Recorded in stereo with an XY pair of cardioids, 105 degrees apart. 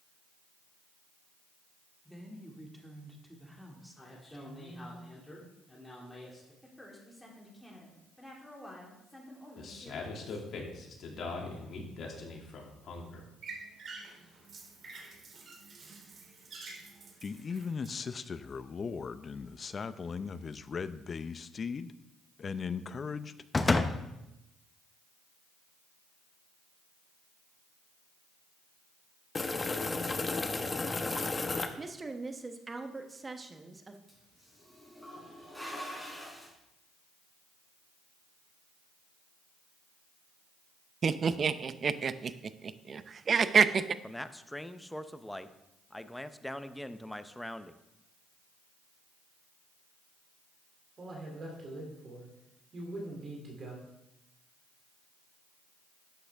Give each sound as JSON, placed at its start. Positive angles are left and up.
{"t": 2.0, "sound": "a woman speaking", "azimuth_deg": -5, "distance_m": 2.0}
{"t": 4.0, "sound": "a man speaking", "azimuth_deg": 10, "distance_m": 2.5}
{"t": 6.6, "sound": "a woman speaking", "azimuth_deg": 5, "distance_m": 3.5}
{"t": 9.6, "sound": "a man speaking", "azimuth_deg": 60, "distance_m": 2.5}
{"t": 13.4, "sound": "a squeak", "azimuth_deg": -50, "distance_m": 2.5}
{"t": 17.2, "sound": "a man speaking", "azimuth_deg": 40, "distance_m": 0.6}
{"t": 23.5, "sound": "a door slam", "azimuth_deg": 20, "distance_m": 0.7}
{"t": 29.4, "sound": "boiling", "azimuth_deg": 25, "distance_m": 0.9}
{"t": 31.8, "sound": "a woman speaking", "azimuth_deg": -25, "distance_m": 1.1}
{"t": 34.1, "sound": "a toilet flushing", "azimuth_deg": 0, "distance_m": 5.0}
{"t": 41.0, "sound": "laughter", "azimuth_deg": -40, "distance_m": 0.6}
{"t": 44.0, "sound": "a man speaking", "azimuth_deg": 5, "distance_m": 0.7}
{"t": 51.0, "sound": "a man speaking", "azimuth_deg": -40, "distance_m": 3.0}